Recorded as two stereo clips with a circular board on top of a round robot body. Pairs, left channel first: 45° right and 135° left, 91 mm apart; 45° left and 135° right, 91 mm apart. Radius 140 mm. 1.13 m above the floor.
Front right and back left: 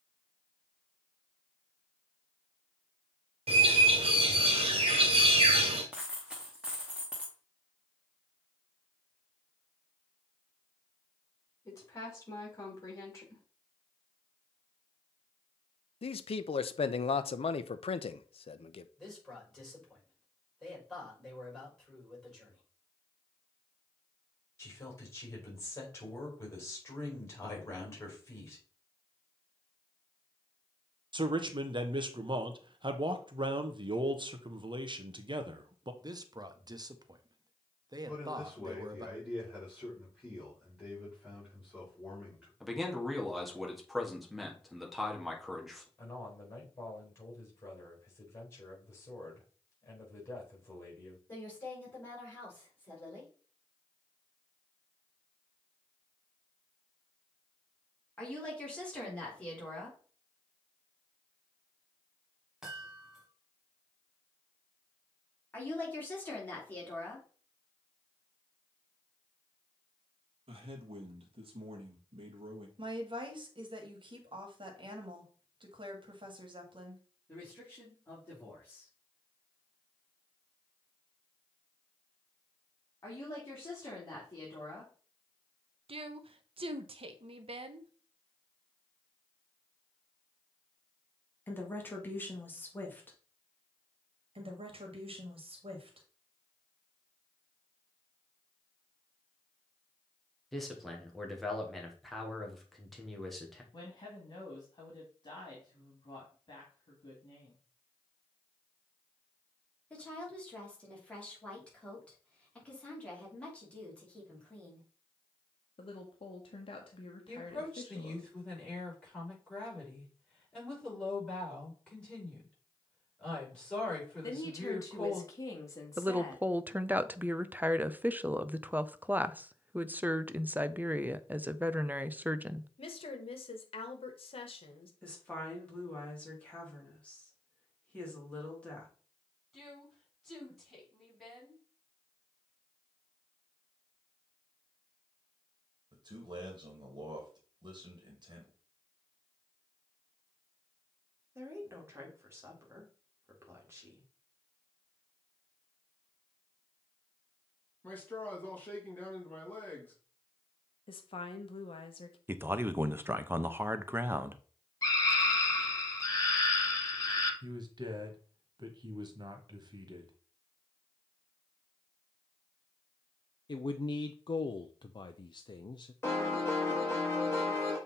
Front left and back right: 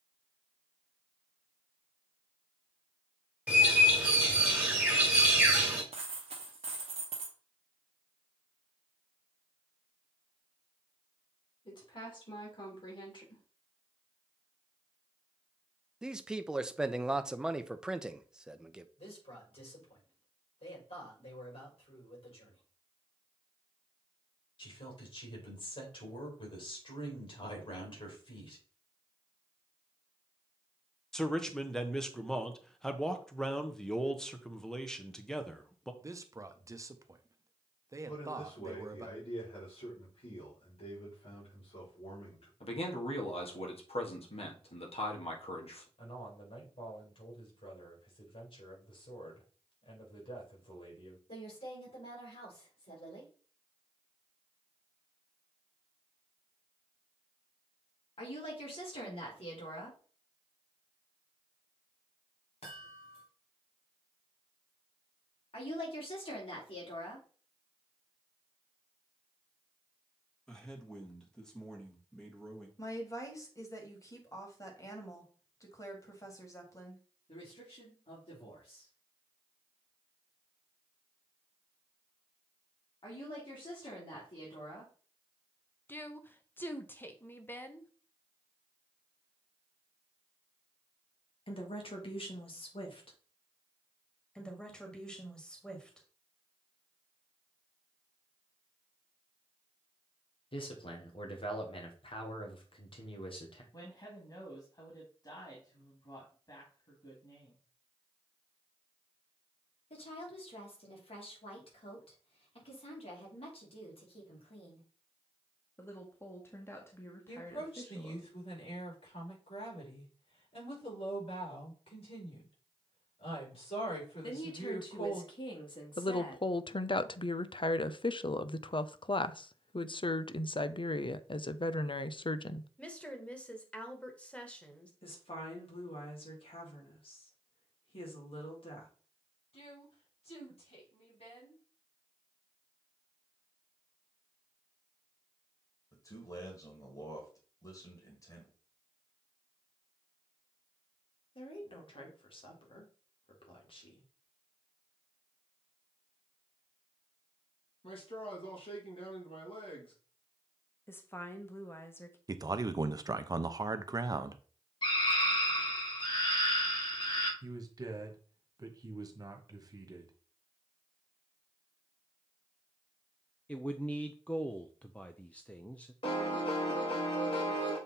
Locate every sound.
3.5 s a bird: 145° left, 2 m
5.9 s a dropped coin: 145° right, 0.6 m
11.7 s a woman speaking: 10° left, 3 m
16.0 s a man speaking: 50° right, 0.6 m
19.0 s a man speaking: 40° left, 5 m
24.6 s a woman speaking: 15° left, 4 m
31.1 s a man speaking: 130° left, 1.1 m
36.0 s a man speaking: 175° left, 1.0 m
38.1 s a man speaking: 45° left, 4 m
42.6 s a man speaking: 45° left, 1.9 m
46.0 s a man speaking: 20° left, 4.5 m
51.3 s a woman speaking: 25° left, 4.5 m
58.2 s a woman speaking: 30° left, 4 m
62.6 s a chime: 50° left, 1.7 m
65.5 s a woman speaking: 25° left, 3.5 m
70.5 s a man speaking: 130° left, 1.5 m
72.8 s a woman speaking: 105° left, 1.9 m
77.3 s a man speaking: 25° left, 3 m
83.0 s a woman speaking: 10° left, 2.5 m
85.9 s a woman speaking: 115° left, 0.8 m
91.5 s a woman speaking: 25° left, 1.9 m
94.3 s a woman speaking: 125° left, 1.9 m
100.5 s a man speaking: 45° left, 1.4 m
103.7 s a man speaking: 5° right, 2.5 m
109.9 s a woman speaking: 30° left, 3 m
115.8 s a woman speaking: 20° right, 1.1 m
117.3 s a woman speaking: 35° left, 5.5 m
124.2 s a woman speaking: 10° left, 1.9 m
126.0 s a woman speaking: 65° left, 0.6 m
132.8 s a woman speaking: 30° right, 1.3 m
135.0 s a woman speaking: 30° left, 3 m
139.5 s a woman speaking: 45° left, 5 m
145.9 s a man speaking: 95° left, 2 m
151.3 s a woman speaking: 70° left, 2.5 m
157.8 s a man speaking: 25° left, 2 m
160.9 s a woman speaking: 20° right, 1.0 m
162.3 s a man speaking: 170° right, 0.8 m
164.8 s a scream: 10° left, 2.5 m
167.4 s a man speaking: 175° left, 1.4 m
173.5 s a man speaking: 30° right, 0.6 m
176.0 s a piano: 20° left, 1.9 m